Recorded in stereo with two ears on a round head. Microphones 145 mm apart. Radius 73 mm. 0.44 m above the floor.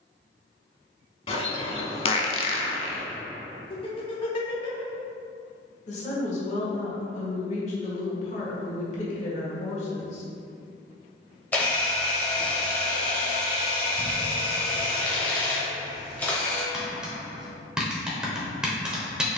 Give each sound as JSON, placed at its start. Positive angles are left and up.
{"t": 1.3, "sound": "a bird", "side_deg": 35, "distance_m": 0.5}
{"t": 3.7, "sound": "laughter", "side_deg": 35, "distance_m": 0.8}
{"t": 5.9, "sound": "a woman speaking", "side_deg": 45, "distance_m": 1.2}
{"t": 11.5, "sound": "a camera shutter", "side_deg": 10, "distance_m": 0.9}
{"t": 16.7, "sound": "tapping", "side_deg": -5, "distance_m": 0.7}